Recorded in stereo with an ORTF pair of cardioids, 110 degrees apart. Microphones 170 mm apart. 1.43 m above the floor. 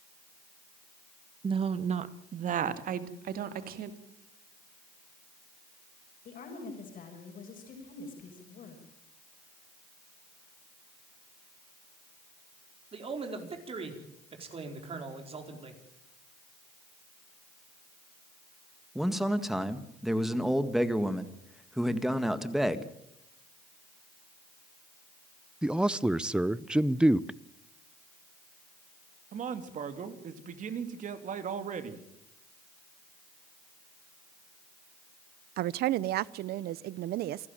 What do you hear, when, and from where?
1.4 s a woman speaking: 30° right, 1.1 m; by 4.0 s 65° right, 2.5 m
6.2 s a woman speaking: 55° left, 6.5 m
12.9 s a man speaking: 35° right, 4.5 m
18.9 s a man speaking: straight ahead, 1.8 m
25.6 s a man speaking: 5° right, 0.7 m
29.3 s a man speaking: 50° right, 3 m
35.6 s a woman speaking: 70° right, 0.7 m